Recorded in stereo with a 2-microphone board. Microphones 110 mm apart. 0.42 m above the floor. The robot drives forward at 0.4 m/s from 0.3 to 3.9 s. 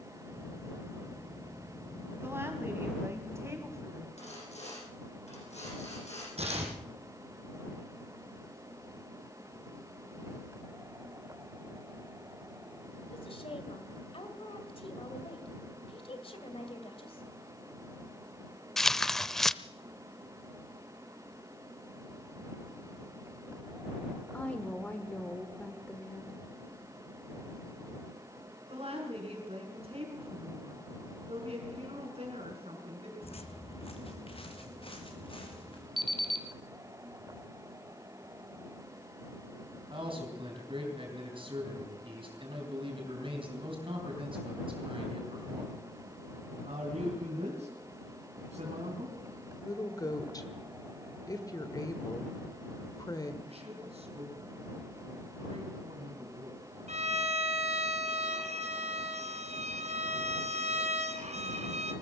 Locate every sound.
2.2 s a woman speaking: 20° right (ahead or behind), 3.5 m; by 4.1 s 25° right (ahead or behind), 2.5 m
4.2 s sawing: 80° left, 7 m
6.4 s tearing paper: 65° right (ahead or behind), 4 m
13.1 s a woman speaking: 55° left (ahead or behind), 2.5 m
18.8 s tearing paper: 5° left (ahead or behind), 0.6 m
24.3 s a woman speaking: 10° left (ahead or behind), 1.4 m
28.7 s a woman speaking: 60° right (ahead or behind), 5.5 m
33.2 s footsteps: 60° left (ahead or behind), 1.1 m; by 35.9 s 50° left (ahead or behind), 4 m
36.0 s an alarm clock: 45° right (ahead or behind), 2.5 m
39.9 s a man speaking: 50° right (ahead or behind), 4 m
46.6 s a man speaking: 75° right (ahead or behind), 3 m
49.6 s a woman speaking: 35° left (ahead or behind), 1.4 m
53.4 s a man speaking: 65° right (ahead or behind), 3.5 m
56.9 s a violin: 85° right, 2 m